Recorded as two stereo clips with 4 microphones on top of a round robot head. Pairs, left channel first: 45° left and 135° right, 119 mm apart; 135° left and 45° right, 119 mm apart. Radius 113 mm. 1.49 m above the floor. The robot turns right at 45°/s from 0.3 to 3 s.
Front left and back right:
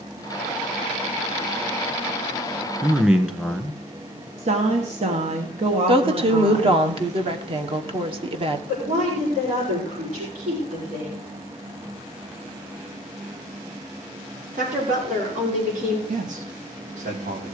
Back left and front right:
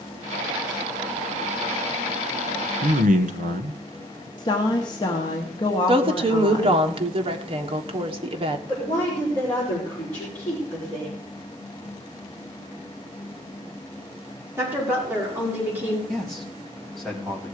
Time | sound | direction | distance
2.8 | a man speaking | 60° right | 1.5 m
4.4 | a woman speaking | 170° right | 1.2 m
5.9 | a woman speaking | 90° right | 1.3 m
8.7 | a woman speaking | 145° right | 5.5 m
14.6 | a woman speaking | 120° right | 5 m
16.1 | a man speaking | 140° right | 2.5 m